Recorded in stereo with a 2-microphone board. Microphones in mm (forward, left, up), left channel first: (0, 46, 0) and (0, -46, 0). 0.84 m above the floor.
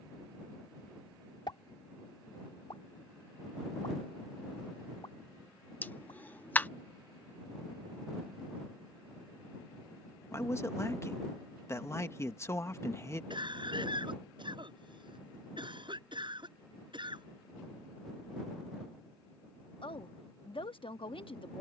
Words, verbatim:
Why was it lacking? That light he had so often hidden. Oh, those don't go into the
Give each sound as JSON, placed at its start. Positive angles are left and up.
{"t": 1.5, "sound": "a pop", "side_deg": 60}
{"t": 5.8, "sound": "a pop", "side_deg": 20}
{"t": 10.3, "sound": "a man speaking", "side_deg": 30}
{"t": 13.3, "sound": "a cough", "side_deg": -60}
{"t": 19.8, "sound": "a woman speaking", "side_deg": 70}